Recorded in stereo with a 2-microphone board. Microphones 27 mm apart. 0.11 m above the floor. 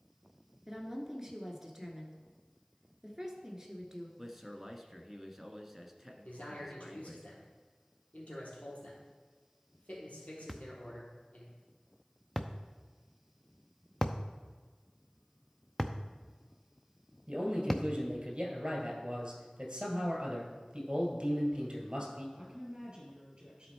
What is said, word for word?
But on one thing she was determined. The first thing she would do... With Sir Leicester, he was always as technical. Desire introduces them. Interest holds them. Fitness fixes their order. And the only conclusion they could yet arrive at was that somehow or other, the old demon painter must be... I can imagine your objection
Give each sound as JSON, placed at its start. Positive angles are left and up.
{"t": 0.7, "sound": "a woman speaking", "side_deg": -15, "distance_m": 1.5}
{"t": 4.2, "sound": "a man speaking", "side_deg": -5, "distance_m": 1.1}
{"t": 6.2, "sound": "a man speaking", "side_deg": 60, "distance_m": 3.5}
{"t": 10.5, "sound": "a thud", "side_deg": 5, "distance_m": 0.7}
{"t": 17.3, "sound": "a man speaking", "side_deg": -30, "distance_m": 2.0}
{"t": 22.4, "sound": "a woman speaking", "side_deg": -30, "distance_m": 2.5}